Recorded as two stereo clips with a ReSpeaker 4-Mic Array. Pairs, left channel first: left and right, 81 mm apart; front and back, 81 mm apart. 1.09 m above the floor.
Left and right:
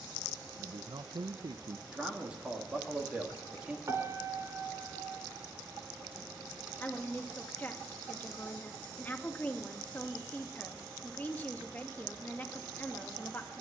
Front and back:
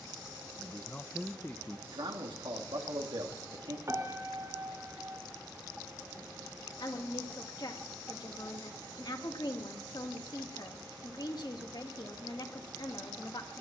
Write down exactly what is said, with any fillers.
Not too picky. That one's called Buffalo Bill. The pink one. I want a new silk dress, said Georgina. An apple green one, sewn with seed pearls, some green shoes with red heels, and a necklace of emeralds, and a box of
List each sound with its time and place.
0.6 s a man speaking: 65° right, 0.7 m
1.9 s a man speaking: 165° right, 2.5 m
3.9 s a piano: 135° right, 1.7 m
6.8 s a woman speaking: 25° left, 1.9 m